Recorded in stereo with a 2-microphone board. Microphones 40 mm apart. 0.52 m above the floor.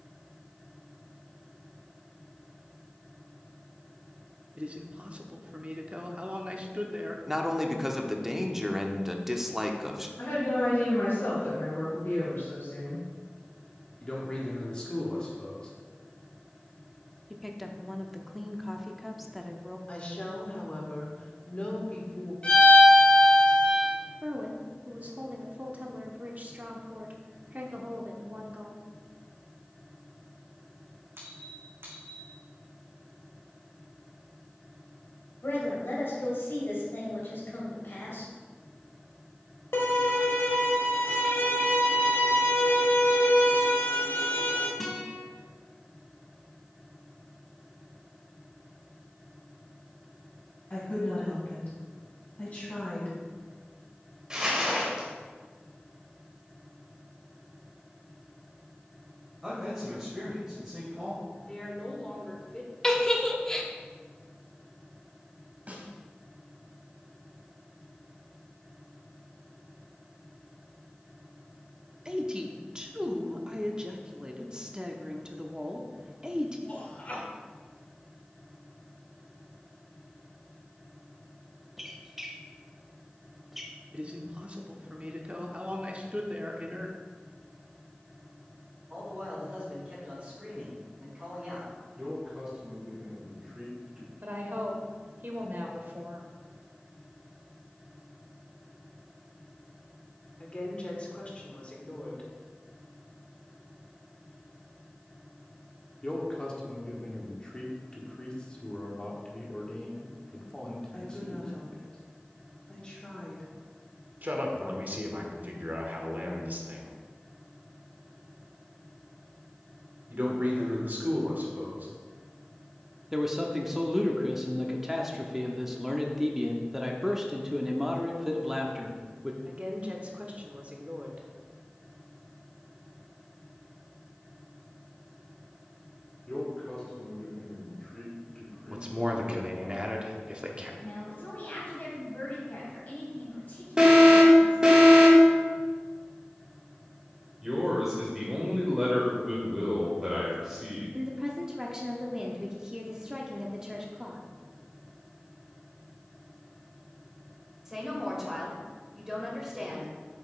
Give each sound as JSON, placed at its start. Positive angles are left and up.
{"t": 4.5, "sound": "a man speaking", "side_deg": -35, "distance_m": 0.8}
{"t": 7.3, "sound": "a man speaking", "side_deg": -10, "distance_m": 0.8}
{"t": 10.2, "sound": "a woman speaking", "side_deg": 75, "distance_m": 3.0}
{"t": 14.0, "sound": "a man speaking", "side_deg": 25, "distance_m": 1.3}
{"t": 17.3, "sound": "a woman speaking", "side_deg": -5, "distance_m": 0.6}
{"t": 19.9, "sound": "a woman speaking", "side_deg": 30, "distance_m": 1.5}
{"t": 22.4, "sound": "a violin", "side_deg": 30, "distance_m": 1.8}
{"t": 24.2, "sound": "a woman speaking", "side_deg": -45, "distance_m": 0.9}
{"t": 31.2, "sound": "a squeak", "side_deg": -75, "distance_m": 2.5}
{"t": 35.4, "sound": "a woman speaking", "side_deg": 70, "distance_m": 2.5}
{"t": 39.7, "sound": "a violin", "side_deg": 75, "distance_m": 1.1}
{"t": 44.8, "sound": "a guitar", "side_deg": 5, "distance_m": 1.5}
{"t": 50.7, "sound": "a woman speaking", "side_deg": 40, "distance_m": 3.5}
{"t": 54.3, "sound": "crumpling", "side_deg": -20, "distance_m": 2.0}
{"t": 59.4, "sound": "a man speaking", "side_deg": -10, "distance_m": 2.0}
{"t": 61.5, "sound": "a woman speaking", "side_deg": 15, "distance_m": 1.5}
{"t": 62.8, "sound": "a giggle", "side_deg": 15, "distance_m": 0.7}
{"t": 65.7, "sound": "a snare drum", "side_deg": -40, "distance_m": 1.5}
{"t": 72.0, "sound": "a woman speaking", "side_deg": -20, "distance_m": 0.8}
{"t": 76.7, "sound": "a man speaking", "side_deg": 40, "distance_m": 2.0}
{"t": 81.8, "sound": "a squeak", "side_deg": -10, "distance_m": 0.7}
{"t": 83.9, "sound": "a man speaking", "side_deg": -30, "distance_m": 1.0}
{"t": 88.9, "sound": "a man speaking", "side_deg": -30, "distance_m": 3.5}
{"t": 92.0, "sound": "a man speaking", "side_deg": -20, "distance_m": 3.0}
{"t": 94.2, "sound": "a woman speaking", "side_deg": -60, "distance_m": 1.4}
{"t": 100.4, "sound": "a woman speaking", "side_deg": 30, "distance_m": 1.8}
{"t": 106.0, "sound": "a man speaking", "side_deg": 25, "distance_m": 1.4}
{"t": 110.9, "sound": "a woman speaking", "side_deg": 25, "distance_m": 1.5}
{"t": 114.2, "sound": "a man speaking", "side_deg": -50, "distance_m": 1.2}
{"t": 120.1, "sound": "a man speaking", "side_deg": -55, "distance_m": 1.6}
{"t": 123.1, "sound": "a man speaking", "side_deg": -10, "distance_m": 0.7}
{"t": 129.4, "sound": "a woman speaking", "side_deg": -40, "distance_m": 1.0}
{"t": 136.3, "sound": "a man speaking", "side_deg": 20, "distance_m": 1.6}
{"t": 138.7, "sound": "a man speaking", "side_deg": -25, "distance_m": 1.0}
{"t": 140.8, "sound": "a woman speaking", "side_deg": 50, "distance_m": 3.5}
{"t": 143.8, "sound": "an alarm", "side_deg": -20, "distance_m": 1.8}
{"t": 147.4, "sound": "a man speaking", "side_deg": -10, "distance_m": 1.6}
{"t": 150.9, "sound": "a woman speaking", "side_deg": -15, "distance_m": 0.7}
{"t": 157.7, "sound": "a woman speaking", "side_deg": -10, "distance_m": 1.9}